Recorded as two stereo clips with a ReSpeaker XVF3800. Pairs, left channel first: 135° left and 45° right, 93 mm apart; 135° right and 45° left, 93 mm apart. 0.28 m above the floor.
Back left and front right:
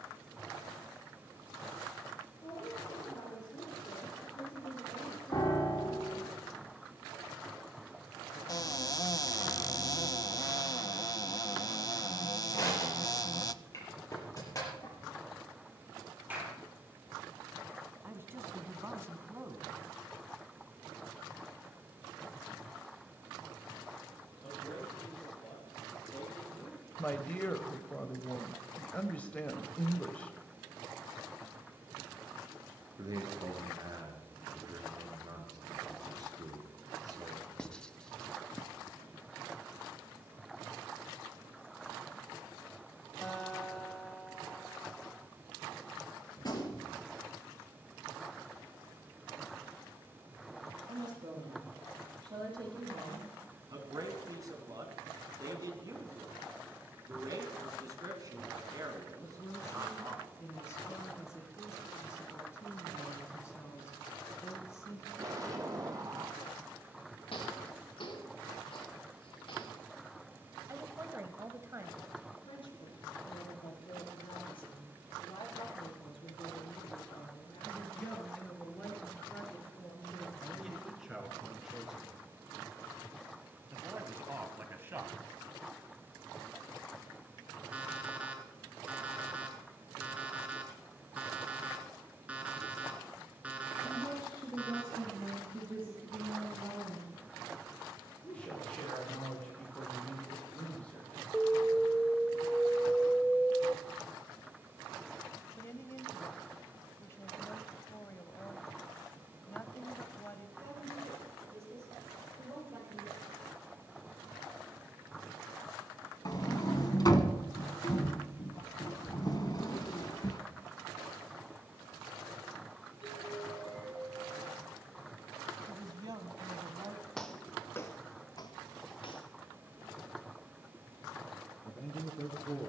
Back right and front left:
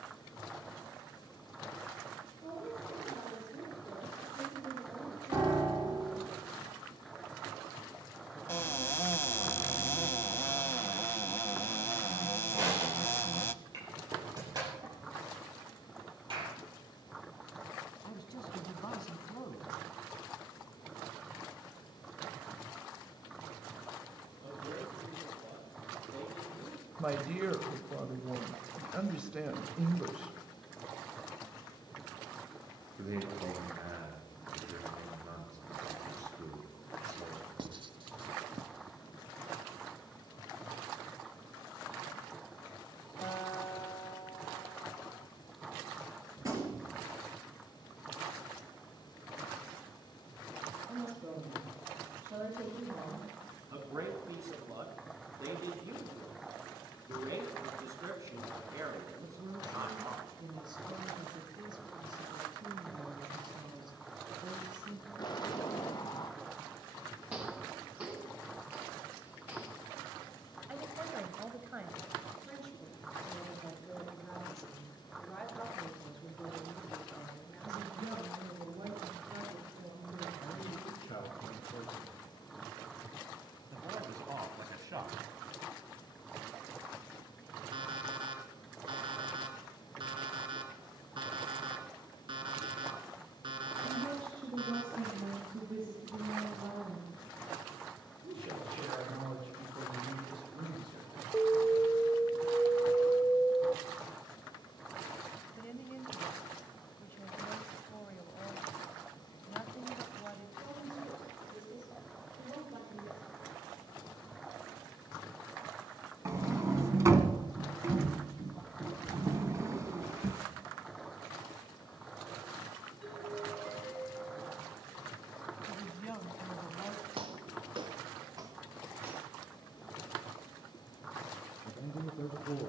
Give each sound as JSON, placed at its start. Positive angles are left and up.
{"t": 2.4, "sound": "a woman speaking", "azimuth_deg": 100, "distance_m": 5.5}
{"t": 5.3, "sound": "a piano", "azimuth_deg": 90, "distance_m": 4.0}
{"t": 8.5, "sound": "a cupboard door", "azimuth_deg": 165, "distance_m": 0.5}
{"t": 12.5, "sound": "crushing", "azimuth_deg": 85, "distance_m": 7.0}
{"t": 16.3, "sound": "a clap", "azimuth_deg": 25, "distance_m": 5.5}
{"t": 18.0, "sound": "a man speaking", "azimuth_deg": -105, "distance_m": 2.0}
{"t": 24.4, "sound": "a man speaking", "azimuth_deg": 55, "distance_m": 7.5}
{"t": 27.0, "sound": "a woman speaking", "azimuth_deg": 100, "distance_m": 0.9}
{"t": 33.0, "sound": "a man speaking", "azimuth_deg": -5, "distance_m": 4.0}
{"t": 37.6, "sound": "writing", "azimuth_deg": 55, "distance_m": 0.6}
{"t": 43.2, "sound": "a guitar", "azimuth_deg": -150, "distance_m": 2.5}
{"t": 46.4, "sound": "a gunshot", "azimuth_deg": 95, "distance_m": 5.5}
{"t": 50.9, "sound": "a woman speaking", "azimuth_deg": -10, "distance_m": 8.5}
{"t": 53.7, "sound": "a man speaking", "azimuth_deg": -5, "distance_m": 3.0}
{"t": 59.2, "sound": "a woman speaking", "azimuth_deg": 75, "distance_m": 3.5}
{"t": 65.2, "sound": "an explosion", "azimuth_deg": -95, "distance_m": 2.0}
{"t": 67.3, "sound": "footsteps", "azimuth_deg": 120, "distance_m": 8.5}
{"t": 70.7, "sound": "a woman speaking", "azimuth_deg": -10, "distance_m": 1.1}
{"t": 72.3, "sound": "a woman speaking", "azimuth_deg": 140, "distance_m": 5.0}
{"t": 77.6, "sound": "a woman speaking", "azimuth_deg": 60, "distance_m": 5.0}
{"t": 80.4, "sound": "a man speaking", "azimuth_deg": -130, "distance_m": 4.5}
{"t": 83.7, "sound": "a man speaking", "azimuth_deg": 10, "distance_m": 1.7}
{"t": 87.7, "sound": "an alarm clock", "azimuth_deg": 30, "distance_m": 2.0}
{"t": 93.8, "sound": "a woman speaking", "azimuth_deg": 15, "distance_m": 4.5}
{"t": 98.2, "sound": "a man speaking", "azimuth_deg": 60, "distance_m": 9.0}
{"t": 101.3, "sound": "an alarm", "azimuth_deg": -140, "distance_m": 0.6}
{"t": 105.6, "sound": "a woman speaking", "azimuth_deg": 175, "distance_m": 1.2}
{"t": 110.6, "sound": "a woman speaking", "azimuth_deg": 10, "distance_m": 8.0}
{"t": 116.2, "sound": "a sliding door", "azimuth_deg": 95, "distance_m": 1.4}
{"t": 123.0, "sound": "a doorbell", "azimuth_deg": 130, "distance_m": 6.5}
{"t": 125.6, "sound": "a woman speaking", "azimuth_deg": -65, "distance_m": 1.6}
{"t": 127.2, "sound": "footsteps", "azimuth_deg": 50, "distance_m": 1.6}
{"t": 131.6, "sound": "a man speaking", "azimuth_deg": -150, "distance_m": 4.0}